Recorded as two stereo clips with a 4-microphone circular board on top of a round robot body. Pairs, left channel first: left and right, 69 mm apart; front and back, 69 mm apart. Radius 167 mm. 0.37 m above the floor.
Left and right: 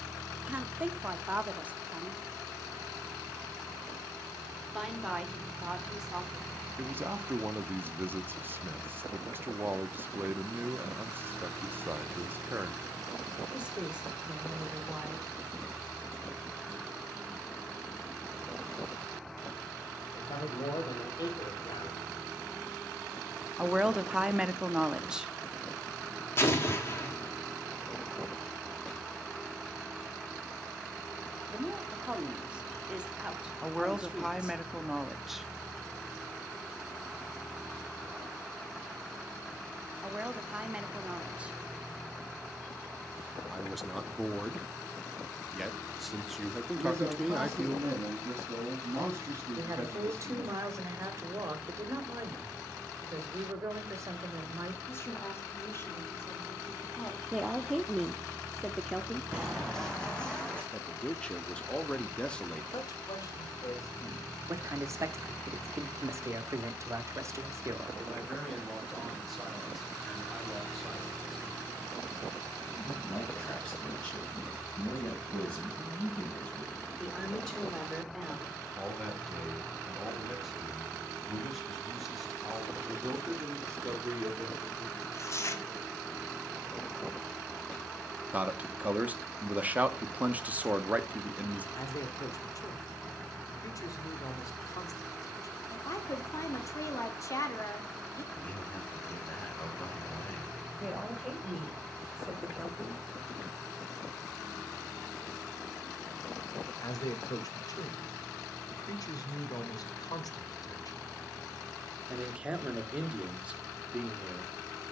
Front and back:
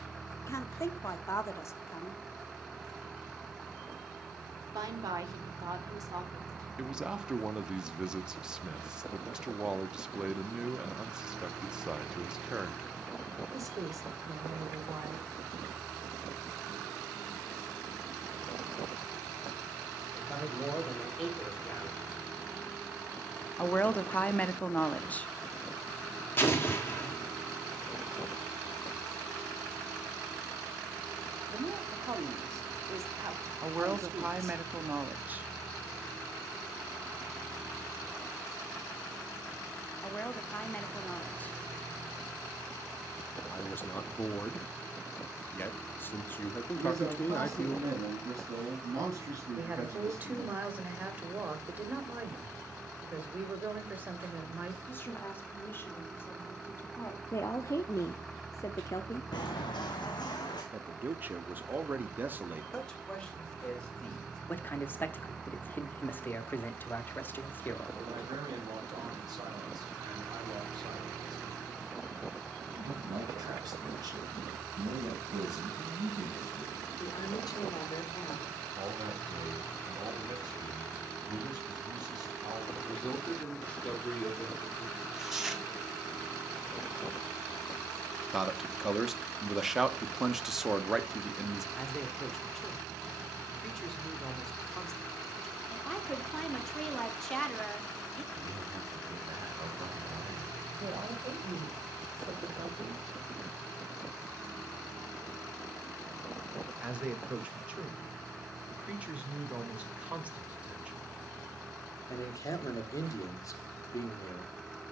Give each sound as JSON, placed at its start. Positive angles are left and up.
{"t": 0.5, "sound": "a woman speaking", "azimuth_deg": -30, "distance_m": 1.0}
{"t": 4.7, "sound": "a woman speaking", "azimuth_deg": -170, "distance_m": 1.7}
{"t": 6.8, "sound": "a man speaking", "azimuth_deg": -110, "distance_m": 0.9}
{"t": 13.5, "sound": "a woman speaking", "azimuth_deg": -160, "distance_m": 2.0}
{"t": 20.1, "sound": "a man speaking", "azimuth_deg": 95, "distance_m": 2.0}
{"t": 23.6, "sound": "a woman speaking", "azimuth_deg": -25, "distance_m": 0.8}
{"t": 26.4, "sound": "an explosion", "azimuth_deg": 50, "distance_m": 2.0}
{"t": 31.5, "sound": "a woman speaking", "azimuth_deg": -160, "distance_m": 1.1}
{"t": 33.6, "sound": "a woman speaking", "azimuth_deg": -170, "distance_m": 0.8}
{"t": 40.0, "sound": "a woman speaking", "azimuth_deg": -35, "distance_m": 0.9}
{"t": 43.5, "sound": "a man speaking", "azimuth_deg": -5, "distance_m": 0.9}
{"t": 46.8, "sound": "a man speaking", "azimuth_deg": -140, "distance_m": 4.5}
{"t": 49.6, "sound": "a woman speaking", "azimuth_deg": -125, "distance_m": 2.0}
{"t": 54.9, "sound": "a woman speaking", "azimuth_deg": 50, "distance_m": 2.0}
{"t": 57.3, "sound": "a woman speaking", "azimuth_deg": -5, "distance_m": 0.9}
{"t": 59.3, "sound": "footsteps", "azimuth_deg": -15, "distance_m": 0.5}
{"t": 60.7, "sound": "a man speaking", "azimuth_deg": 150, "distance_m": 1.0}
{"t": 62.7, "sound": "a man speaking", "azimuth_deg": 80, "distance_m": 2.0}
{"t": 64.5, "sound": "a man speaking", "azimuth_deg": -55, "distance_m": 1.2}
{"t": 68.0, "sound": "a man speaking", "azimuth_deg": 180, "distance_m": 3.0}
{"t": 72.7, "sound": "a man speaking", "azimuth_deg": 170, "distance_m": 4.5}
{"t": 77.0, "sound": "a woman speaking", "azimuth_deg": 0, "distance_m": 1.9}
{"t": 78.8, "sound": "a man speaking", "azimuth_deg": 180, "distance_m": 3.0}
{"t": 82.8, "sound": "a man speaking", "azimuth_deg": -65, "distance_m": 1.7}
{"t": 85.0, "sound": "tearing paper", "azimuth_deg": 100, "distance_m": 1.6}
{"t": 88.3, "sound": "a man speaking", "azimuth_deg": -105, "distance_m": 1.0}
{"t": 91.8, "sound": "a man speaking", "azimuth_deg": 85, "distance_m": 1.7}
{"t": 95.7, "sound": "a woman speaking", "azimuth_deg": 80, "distance_m": 1.8}
{"t": 98.3, "sound": "a man speaking", "azimuth_deg": 155, "distance_m": 2.0}
{"t": 100.8, "sound": "a woman speaking", "azimuth_deg": -175, "distance_m": 2.5}
{"t": 106.8, "sound": "a man speaking", "azimuth_deg": 110, "distance_m": 1.8}
{"t": 112.1, "sound": "a man speaking", "azimuth_deg": -20, "distance_m": 1.5}